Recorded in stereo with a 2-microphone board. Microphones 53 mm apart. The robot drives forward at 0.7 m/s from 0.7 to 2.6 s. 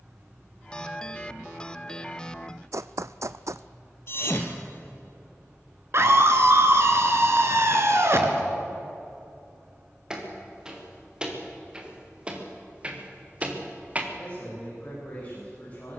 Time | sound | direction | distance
2.7 | running footsteps | 80° right | 0.6 m
4.1 | a thud | 50° left (ahead or behind) | 2 m
5.9 | a scream | 60° right (ahead or behind) | 3 m
10.1 | footsteps | 15° right (ahead or behind) | 5 m
14.2 | a man speaking | 30° left (ahead or behind) | 10 m